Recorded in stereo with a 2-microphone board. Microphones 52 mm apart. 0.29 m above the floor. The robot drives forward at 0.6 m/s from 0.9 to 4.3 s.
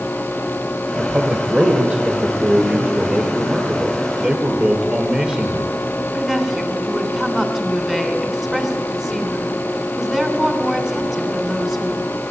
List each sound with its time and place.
1.0 s a man speaking: 25° right (ahead or behind), 4.5 m; by 5.7 s 20° right (ahead or behind), 6.5 m
6.1 s a woman speaking: 5° right (ahead or behind), 3 m